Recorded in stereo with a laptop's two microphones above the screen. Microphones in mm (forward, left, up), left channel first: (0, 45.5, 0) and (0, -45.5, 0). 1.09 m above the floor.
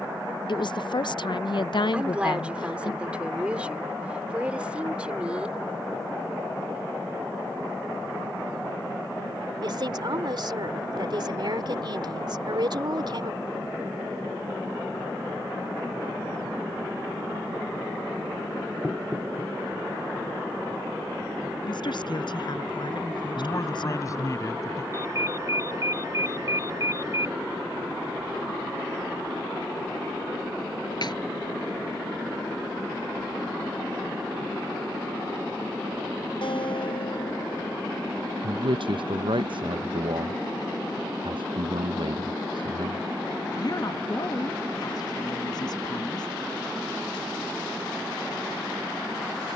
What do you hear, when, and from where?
0.5 s a woman speaking: 60° left (ahead or behind)
1.9 s a woman speaking: 15° right (ahead or behind)
9.6 s a woman speaking: 55° right (ahead or behind)
18.8 s knocking: 20° left (ahead or behind)
21.6 s a woman speaking: 60° left (ahead or behind)
23.4 s a man speaking: 40° left (ahead or behind)
24.9 s a ringtone: 40° right (ahead or behind)
31.0 s a snare drum: 55° left (ahead or behind)
36.4 s a guitar: 80° left
38.4 s a man speaking: 70° right (ahead or behind)
43.6 s a woman speaking: 50° left (ahead or behind)